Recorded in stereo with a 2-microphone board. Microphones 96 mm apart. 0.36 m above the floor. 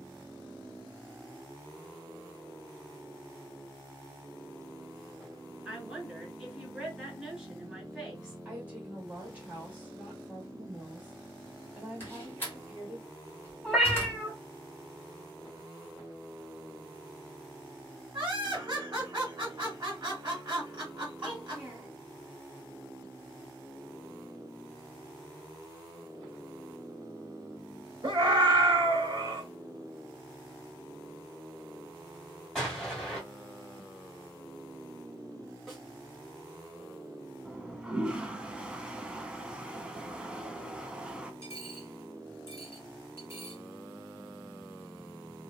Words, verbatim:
I wondered if you read that notion in my face. I have taken a large house not far from the mills, and I am having it prepared.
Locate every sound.
5.7 s a woman speaking: 5° right (ahead or behind), 2 m
8.4 s a woman speaking: 15° right (ahead or behind), 1.6 m
12.0 s a door slam: 20° left (ahead or behind), 1.5 m
13.6 s a cat meowing: 5° right (ahead or behind), 1.7 m
18.1 s laughter: 45° right (ahead or behind), 1.4 m
21.2 s a child speaking: 15° right (ahead or behind), 1.6 m
28.0 s a scream: 50° right (ahead or behind), 1.3 m
32.5 s an explosion: centre (ahead or behind), 1.8 m
35.7 s a snare drum: centre (ahead or behind), 1.7 m
37.5 s a toilet flushing: 10° right (ahead or behind), 0.5 m
41.4 s a dropped coin: 25° right (ahead or behind), 1.3 m